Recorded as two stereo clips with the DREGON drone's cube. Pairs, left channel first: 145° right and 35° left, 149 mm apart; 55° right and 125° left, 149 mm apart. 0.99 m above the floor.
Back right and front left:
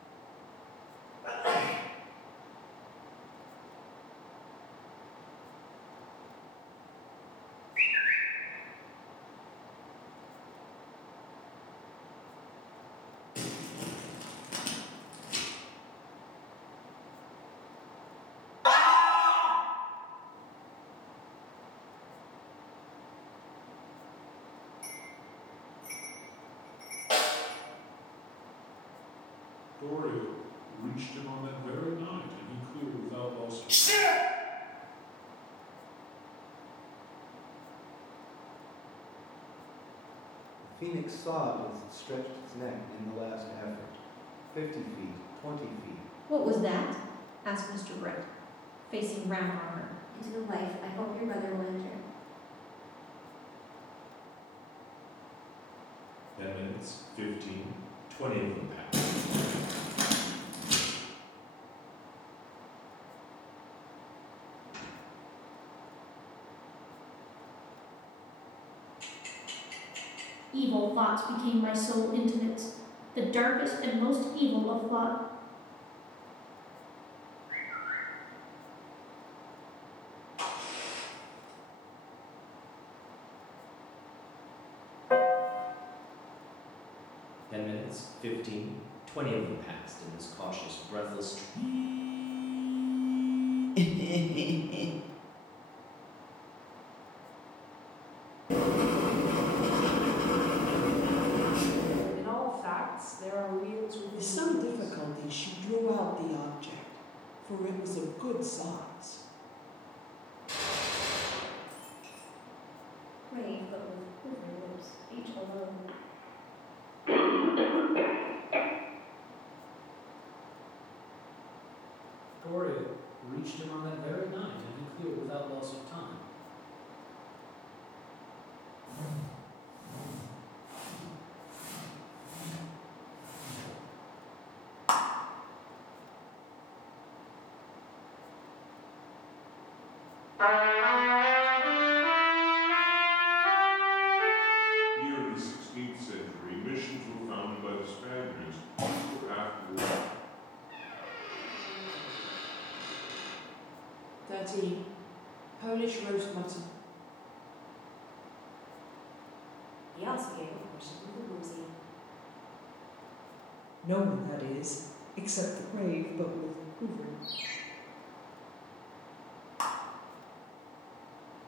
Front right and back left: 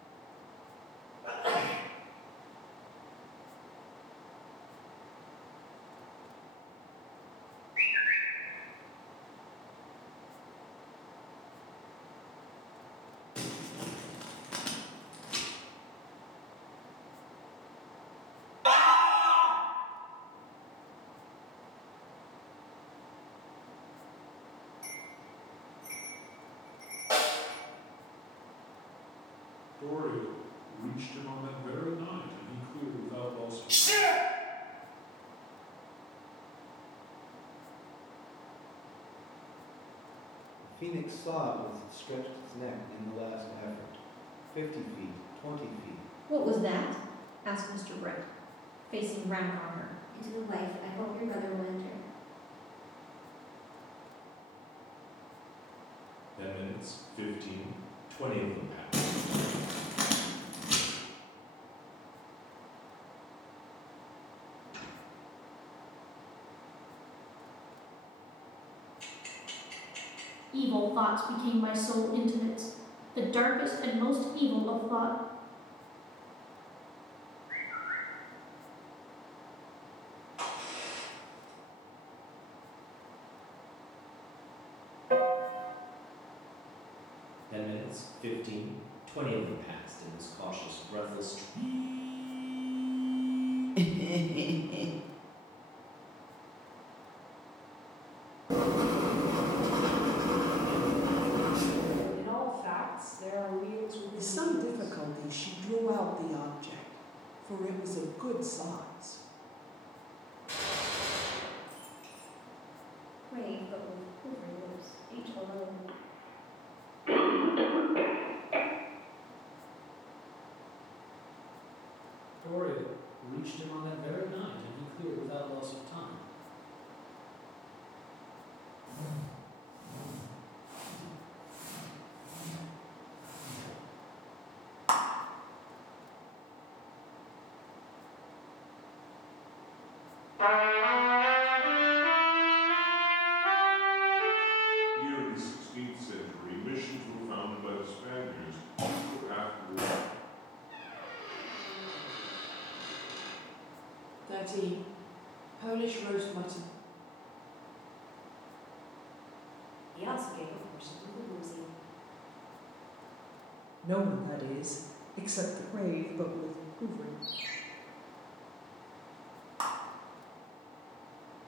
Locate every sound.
1.2 s a sneeze: 150° left, 1.0 m
7.8 s a bird: 170° right, 1.3 m
13.3 s crumpling: 140° right, 0.7 m
18.6 s a scream: 155° left, 0.6 m
24.8 s a bell: 165° right, 1.3 m
27.1 s a snare drum: 170° right, 1.4 m
29.8 s a man speaking: 125° right, 1.2 m
33.7 s a shout: 115° right, 1.9 m
40.6 s a man speaking: 80° right, 0.8 m
46.3 s a woman speaking: 125° left, 1.1 m
50.1 s a woman speaking: 80° right, 1.7 m
56.4 s a man speaking: 110° right, 1.3 m
58.9 s crumpling: 45° left, 1.0 m
64.7 s snoring: 105° right, 1.7 m
69.0 s ticking: 140° right, 1.4 m
70.5 s a woman speaking: 65° left, 1.0 m
77.5 s a bird: straight ahead, 0.8 m
80.4 s a crack: 150° right, 1.9 m
85.1 s a piano: 140° left, 0.5 m
87.5 s a man speaking: 130° left, 0.8 m
91.5 s a phone buzzing: 140° left, 0.7 m
93.8 s laughter: 160° right, 0.6 m
98.5 s writing: 170° right, 0.6 m
102.1 s a woman speaking: 65° right, 1.5 m
104.1 s a woman speaking: 170° right, 0.6 m
110.5 s a gunshot: 130° right, 1.8 m
113.3 s a woman speaking: 155° right, 1.0 m
115.9 s a cough: 85° left, 1.1 m
122.4 s a man speaking: 80° right, 1.4 m
128.9 s a whoosh: 135° left, 1.1 m
134.9 s a clap: 165° left, 0.9 m
140.4 s a trumpet: 95° right, 2.0 m
144.9 s a man speaking: 135° left, 1.2 m
148.8 s footsteps: 75° right, 1.5 m; by 150.0 s 175° right, 1.4 m
150.7 s a squeak: 120° right, 1.0 m
154.3 s a woman speaking: 95° left, 0.7 m
159.9 s a woman speaking: 95° right, 1.5 m
163.8 s a woman speaking: straight behind, 0.7 m
165.7 s a woman speaking: 55° left, 0.6 m
167.2 s a ringtone: 135° left, 1.1 m
169.6 s a clap: straight behind, 1.0 m